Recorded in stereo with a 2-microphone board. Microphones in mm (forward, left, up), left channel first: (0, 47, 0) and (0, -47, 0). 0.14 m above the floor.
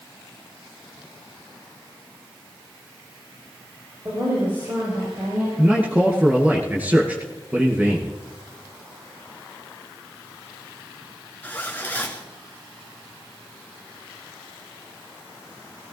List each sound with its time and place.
4.0 s a woman speaking: 25° right (ahead or behind), 6 m; by 5.5 s 20° right (ahead or behind), 6.5 m
5.6 s a man speaking: 20° right (ahead or behind), 2.0 m
11.4 s a zipper: 20° left (ahead or behind), 2 m